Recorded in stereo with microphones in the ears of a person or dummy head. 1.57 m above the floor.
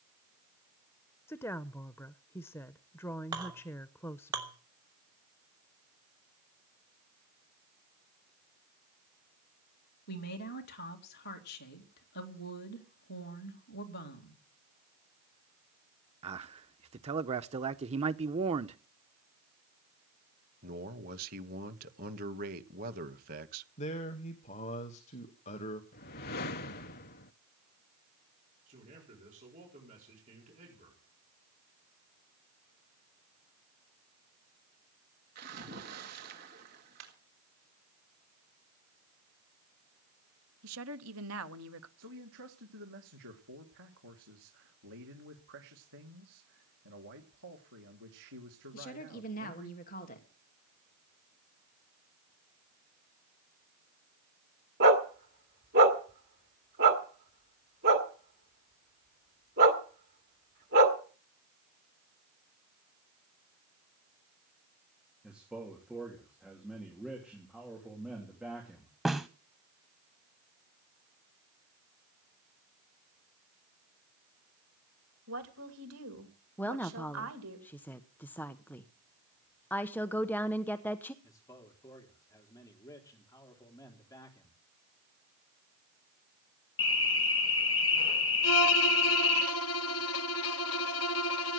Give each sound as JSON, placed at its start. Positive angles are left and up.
{"t": 1.3, "sound": "a woman speaking", "side_deg": 15, "distance_m": 0.7}
{"t": 3.3, "sound": "a clink", "side_deg": -25, "distance_m": 2.5}
{"t": 10.1, "sound": "a woman speaking", "side_deg": 60, "distance_m": 2.0}
{"t": 16.2, "sound": "a man speaking", "side_deg": -35, "distance_m": 0.7}
{"t": 20.6, "sound": "a man speaking", "side_deg": -50, "distance_m": 0.9}
{"t": 23.8, "sound": "a man speaking", "side_deg": 40, "distance_m": 1.0}
{"t": 25.9, "sound": "a whoosh", "side_deg": 45, "distance_m": 0.5}
{"t": 28.7, "sound": "a man speaking", "side_deg": -40, "distance_m": 4.5}
{"t": 35.4, "sound": "a splash", "side_deg": -55, "distance_m": 1.8}
{"t": 37.0, "sound": "a ringtone", "side_deg": -75, "distance_m": 5.0}
{"t": 40.6, "sound": "a woman speaking", "side_deg": -85, "distance_m": 0.8}
{"t": 42.0, "sound": "a man speaking", "side_deg": -65, "distance_m": 1.2}
{"t": 48.7, "sound": "a woman speaking", "side_deg": 45, "distance_m": 1.5}
{"t": 54.8, "sound": "a dog barking", "side_deg": -55, "distance_m": 1.8}
{"t": 65.2, "sound": "a man speaking", "side_deg": -5, "distance_m": 3.5}
{"t": 69.0, "sound": "a snare drum", "side_deg": -5, "distance_m": 0.7}
{"t": 75.3, "sound": "a woman speaking", "side_deg": -85, "distance_m": 3.0}
{"t": 76.6, "sound": "a woman speaking", "side_deg": 10, "distance_m": 0.9}
{"t": 81.2, "sound": "a man speaking", "side_deg": 20, "distance_m": 3.5}
{"t": 86.8, "sound": "an alarm", "side_deg": 30, "distance_m": 3.5}
{"t": 88.4, "sound": "a violin", "side_deg": 75, "distance_m": 0.9}